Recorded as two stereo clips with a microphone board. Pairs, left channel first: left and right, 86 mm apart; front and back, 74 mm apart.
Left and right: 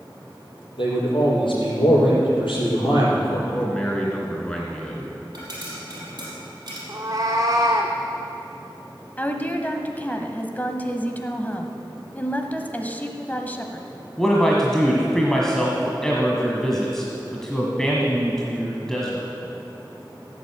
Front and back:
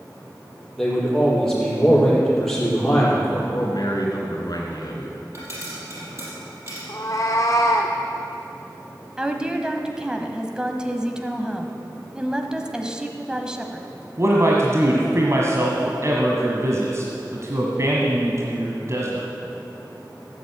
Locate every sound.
0.8 s a man speaking: 85° left, 6 m
3.5 s a man speaking: 15° left, 3 m
5.3 s a pop: 130° right, 5 m
6.9 s a cat meowing: 45° right, 2.5 m
9.2 s a woman speaking: 120° left, 1.2 m
14.2 s a man speaking: 170° left, 1.5 m